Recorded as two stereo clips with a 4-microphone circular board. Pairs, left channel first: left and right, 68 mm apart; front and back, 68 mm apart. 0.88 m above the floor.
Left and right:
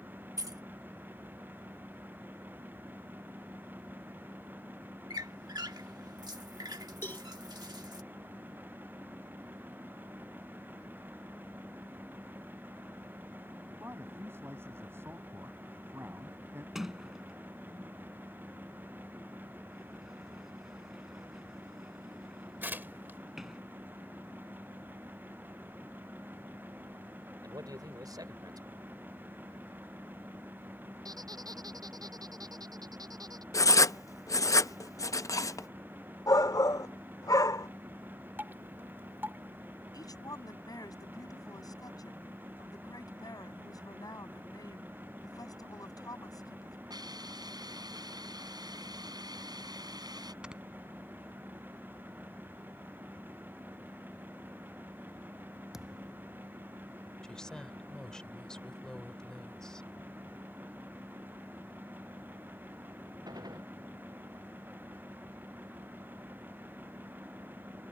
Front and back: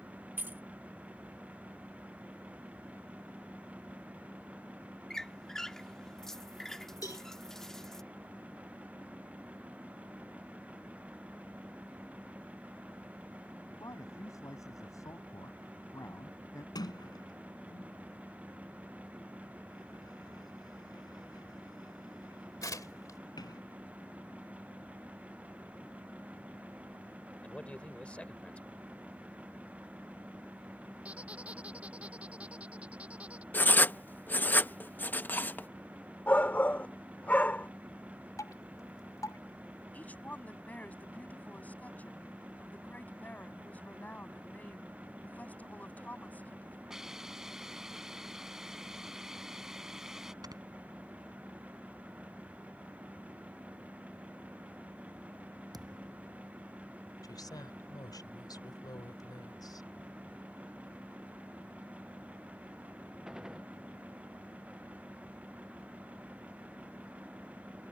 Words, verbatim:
Fry a few slices of salt pork brown and what do you think of this second pretzel? Each one that bears the beautiful escutcheon of the great baron whose renown had made the festival of Thomas. Sound motions with lower place.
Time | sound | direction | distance
0.4 | keys jangling | 120° right | ?
5.1 | a squeak | 85° right | ?
7.0 | a cowbell | 30° left | ?
13.8 | a man speaking | 35° right | ?
16.8 | a sliding door | 5° right | ?
22.6 | tearing paper | 30° right | ?
27.4 | a man speaking | 75° right | ?
31.1 | a squeak | 110° right | ?
33.5 | writing | 60° left | ?
36.3 | a shout | 65° left | ?
38.4 | dripping | 30° right | ?
39.9 | a woman speaking | 65° left | ?
46.9 | a hiss | 100° right | ?
50.4 | snoring | 170° right | ?
55.7 | a thud | 175° right | ?
57.2 | a woman speaking | 10° left | ?
63.3 | a gunshot | 100° right | ?